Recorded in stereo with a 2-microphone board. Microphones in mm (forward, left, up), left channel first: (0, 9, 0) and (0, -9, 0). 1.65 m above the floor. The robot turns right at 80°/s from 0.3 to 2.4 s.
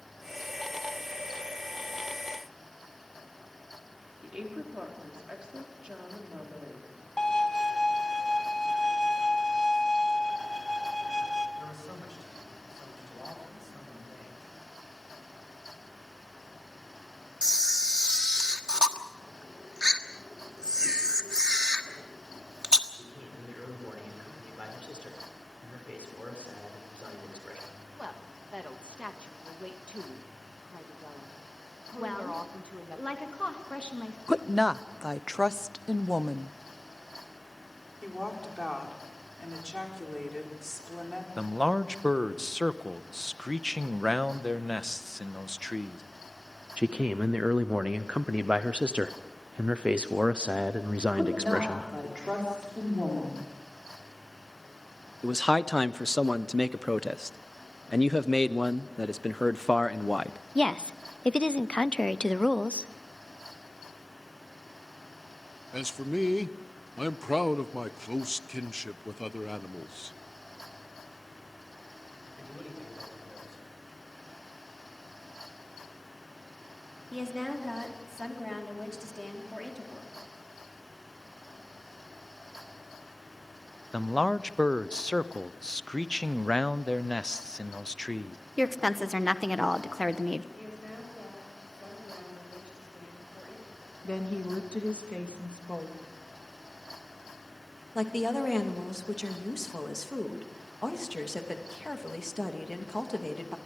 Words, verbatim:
The apron partners, excellent John and Marmalade. There was so much, so much to walk and so many things. She came in the early morning accompanied by her sister, and her face wore a sad and resigned expression. Well, that old statue will wait too, cried Adela. Well, off into another like a cloth brushing my... Put not thy trust in woman. He walked about and ejaculated splenetic. Them large birds circled, screeching round their nests in those trees. She came in the early morning accompanied by her sister, and her face wore a sad and resigned Put expression. Not thy trust in woman. It was high time for someone to make a protest, and you have made one that has been heard far and wide. Yes. If it isn't contrary to the rules. As for me, I am proud of my close kinship with other animals. He has now got some ground on which to stand for intercourse. Them large birds circled, screeching round their nests in those trees. Your expenses are nothing at all, declared the maid. Then he lifted his face and spoke. Like the other animals which are useful as food, oysters have been carefully studied and cultivated by...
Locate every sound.
4.2 s a woman speaking: 40° right (ahead or behind), 4.5 m
7.2 s a violin: 30° left (ahead or behind), 1.9 m
11.6 s a man speaking: 20° left (ahead or behind), 8 m
17.4 s a camera shutter: 40° right (ahead or behind), 1.4 m
22.9 s a man speaking: 85° right, 6 m
28.0 s a woman speaking: 65° right (ahead or behind), 1.9 m
32.0 s a woman speaking: 85° left, 2.5 m
34.3 s a woman speaking: 15° left (ahead or behind), 0.6 m
38.0 s a woman speaking: 5° left (ahead or behind), 4 m
41.4 s a man speaking: 30° left (ahead or behind), 0.8 m
46.8 s a man speaking: 65° right (ahead or behind), 0.6 m
51.2 s a woman speaking: 45° right (ahead or behind), 4 m
55.2 s a man speaking: 30° left (ahead or behind), 0.5 m
60.5 s a woman speaking: 60° left (ahead or behind), 0.6 m
65.7 s a man speaking: 10° right (ahead or behind), 0.7 m
72.2 s a man speaking: 40° left (ahead or behind), 6.5 m
77.1 s a woman speaking: 25° right (ahead or behind), 3.5 m
83.9 s a man speaking: 45° left (ahead or behind), 0.5 m
88.6 s a woman speaking: centre (ahead or behind), 1.1 m
90.5 s a woman speaking: 50° right (ahead or behind), 7 m
94.0 s a woman speaking: 85° left, 2.5 m
98.0 s a woman speaking: 10° left (ahead or behind), 2.5 m